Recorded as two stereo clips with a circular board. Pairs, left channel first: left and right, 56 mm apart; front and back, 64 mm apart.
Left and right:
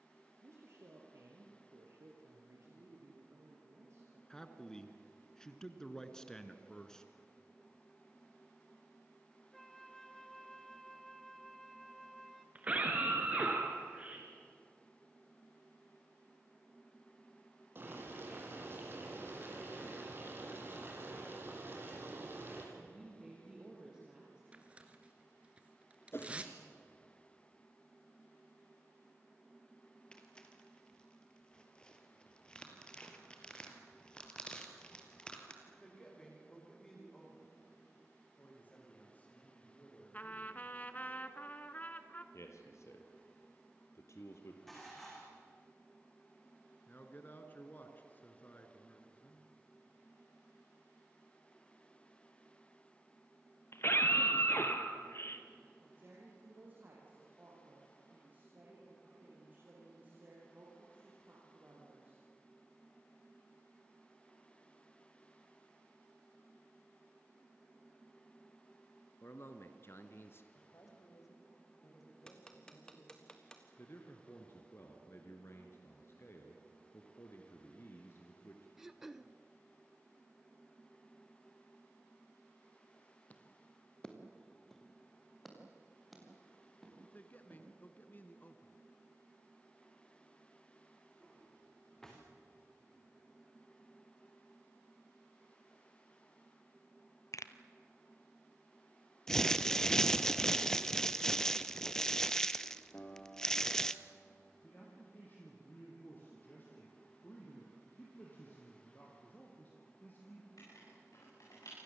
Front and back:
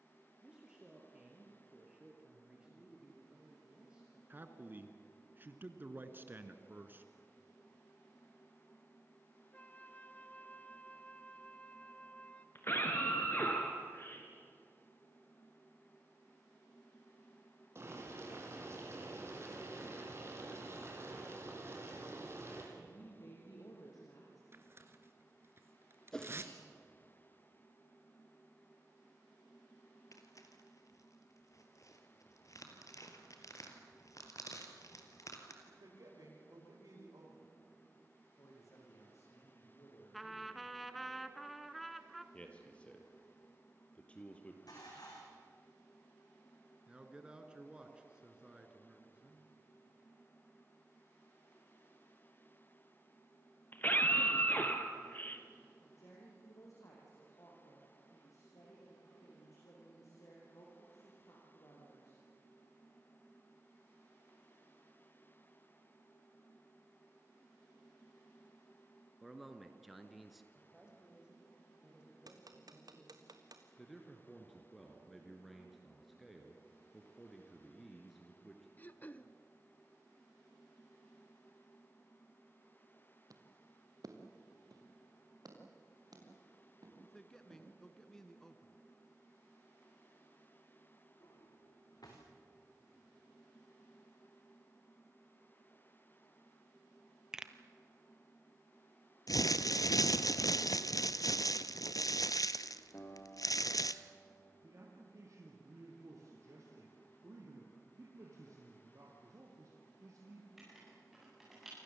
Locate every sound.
0.4 s a man speaking: 110° right, 3.5 m
4.3 s a man speaking: 160° left, 1.7 m
9.5 s a flute: 10° left, 0.8 m
12.6 s a scream: 35° right, 2.0 m
17.8 s boiling: 135° right, 5 m
22.8 s a woman speaking: 15° right, 4 m
24.5 s tearing paper: 150° right, 1.8 m
26.1 s a whoosh: 75° left, 0.7 m
30.1 s tearing paper: 20° left, 2.5 m
35.7 s a man speaking: 165° left, 8.5 m
38.4 s a man speaking: 35° left, 7.5 m
40.1 s a trumpet: 90° left, 1.2 m
42.3 s a man speaking: 70° left, 2.5 m
44.7 s dishes clattering: 5° left, 6 m
46.9 s a man speaking: 115° left, 1.9 m
53.7 s a scream: 55° left, 2.5 m
55.8 s a woman speaking: 35° right, 6 m
69.2 s a man speaking: 90° left, 1.7 m
70.5 s a man speaking: 105° left, 6.5 m
72.3 s ticking: 165° left, 1.8 m
73.8 s a man speaking: 90° left, 2.5 m
78.8 s throat clearing: 15° right, 0.8 m
83.3 s footsteps: 155° left, 2.5 m; by 87.6 s 175° right, 8 m
87.0 s a man speaking: 75° left, 1.2 m
91.2 s a drawer: 10° left, 5.5 m
97.3 s a pop: 100° left, 1.1 m
99.3 s crumpling: 10° left, 0.8 m
102.9 s a guitar: 40° left, 1.9 m
104.6 s a man speaking: 145° left, 4 m
110.6 s writing: 95° left, 9.5 m